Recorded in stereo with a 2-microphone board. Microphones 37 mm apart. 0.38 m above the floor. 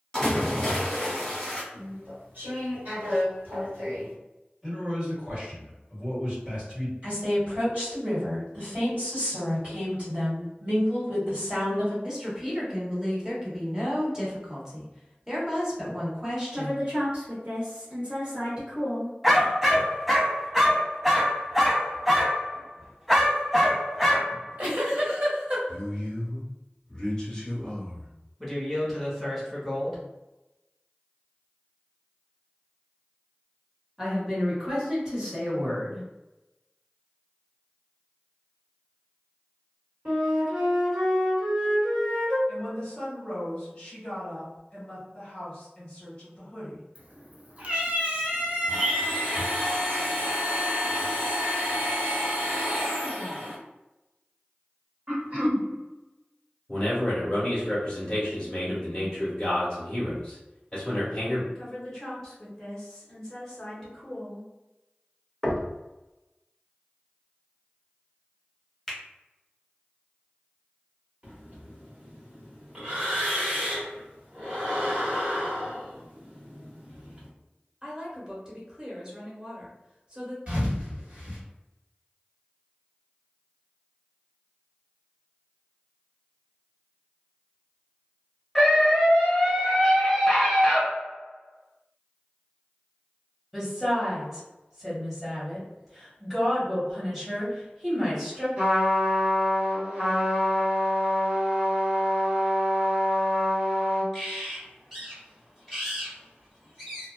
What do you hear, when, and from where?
0.1 s a splash: 20° left (ahead or behind), 1.2 m
1.7 s chewing: 60° right (ahead or behind), 1.3 m
4.6 s a man speaking: 20° right (ahead or behind), 1.6 m
7.0 s a woman speaking: 45° right (ahead or behind), 1.9 m
12.0 s a woman speaking: 15° right (ahead or behind), 0.8 m
16.5 s a woman speaking: 30° right (ahead or behind), 1.0 m
19.2 s a dog barking: centre (ahead or behind), 0.6 m
24.3 s a giggle: 35° right (ahead or behind), 1.6 m
25.7 s a man speaking: 20° left (ahead or behind), 1.0 m
28.4 s a man speaking: centre (ahead or behind), 1.1 m
34.0 s a man speaking: 10° right (ahead or behind), 1.3 m
40.0 s a flute: 45° right (ahead or behind), 1.9 m
42.5 s a woman speaking: 25° left (ahead or behind), 1.5 m
47.0 s a cat meowing: 40° right (ahead or behind), 0.6 m
48.7 s a blender: 55° right (ahead or behind), 1.4 m
55.1 s throat clearing: 35° right (ahead or behind), 1.3 m
56.7 s a man speaking: 15° left (ahead or behind), 1.1 m
61.5 s a woman speaking: 10° left (ahead or behind), 1.0 m
65.4 s knocking: centre (ahead or behind), 0.6 m
68.9 s a finger snap: 5° left (ahead or behind), 0.9 m
71.2 s breathing: 30° right (ahead or behind), 1.3 m
77.8 s a woman speaking: 30° right (ahead or behind), 1.1 m
80.5 s a thud: 30° right (ahead or behind), 1.2 m
88.5 s a scream: 5° right (ahead or behind), 1.0 m
93.5 s a woman speaking: 5° right (ahead or behind), 1.8 m
98.6 s a trumpet: 25° right (ahead or behind), 1.7 m
104.1 s a bird: centre (ahead or behind), 1.5 m